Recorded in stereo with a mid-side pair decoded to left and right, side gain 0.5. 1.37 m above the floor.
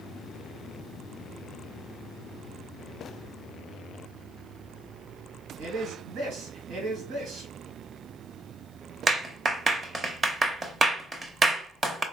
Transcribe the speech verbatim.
It is this. It is this.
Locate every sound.
5.6 s a man speaking: 70° right, 1.9 m
9.1 s a clap: 30° right, 0.9 m